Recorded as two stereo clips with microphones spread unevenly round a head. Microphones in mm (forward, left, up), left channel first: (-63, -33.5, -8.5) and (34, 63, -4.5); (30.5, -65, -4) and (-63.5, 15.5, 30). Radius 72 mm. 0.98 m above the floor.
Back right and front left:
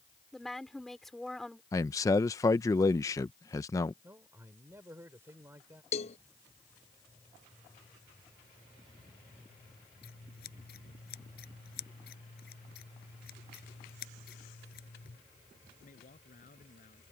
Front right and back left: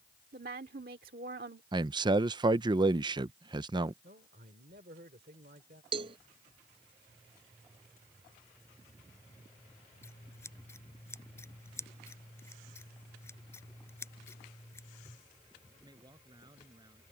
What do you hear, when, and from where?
0.3 s a woman speaking: 135° left
1.7 s a man speaking: 170° right
4.0 s a man speaking: 115° left
5.9 s a cowbell: 175° right
10.0 s scissors: 110° right
15.8 s a man speaking: 165° right